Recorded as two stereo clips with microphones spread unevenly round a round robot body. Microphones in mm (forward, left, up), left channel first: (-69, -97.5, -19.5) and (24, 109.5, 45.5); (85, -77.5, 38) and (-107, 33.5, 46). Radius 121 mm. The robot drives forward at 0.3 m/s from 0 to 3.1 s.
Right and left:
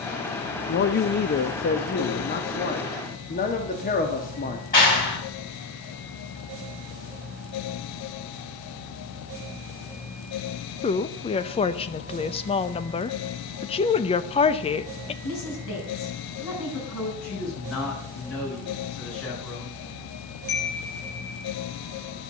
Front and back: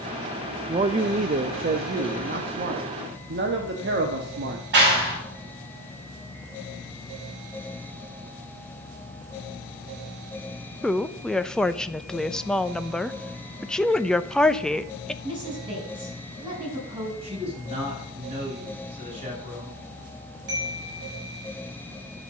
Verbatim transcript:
Nor you neither, says you, not smart. None of the pair of us smart. True, we are fortunately a small number, but you and your party. Missus Bates, let me propose. She does not know you, says the chaperone.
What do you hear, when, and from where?
0.7 s a man speaking: 145° right, 0.5 m; by 4.6 s 165° right, 1.2 m
4.7 s a clap: 165° right, 6 m
10.8 s a woman speaking: 110° right, 0.6 m
15.2 s a woman speaking: 140° right, 6.5 m
17.2 s a man speaking: 145° right, 7.5 m
20.5 s a chime: 165° right, 5.5 m